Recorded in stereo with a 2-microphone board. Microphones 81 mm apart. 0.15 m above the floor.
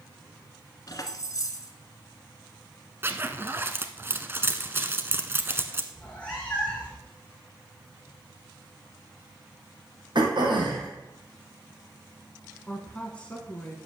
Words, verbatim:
Our paths separate.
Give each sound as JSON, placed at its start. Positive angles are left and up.
{"t": 0.9, "sound": "keys jangling", "side_deg": 45, "distance_m": 1.1}
{"t": 3.0, "sound": "a zipper", "side_deg": -30, "distance_m": 0.9}
{"t": 6.0, "sound": "a cat meowing", "side_deg": 15, "distance_m": 3.0}
{"t": 10.2, "sound": "throat clearing", "side_deg": -70, "distance_m": 3.5}
{"t": 12.7, "sound": "a woman speaking", "side_deg": 15, "distance_m": 1.4}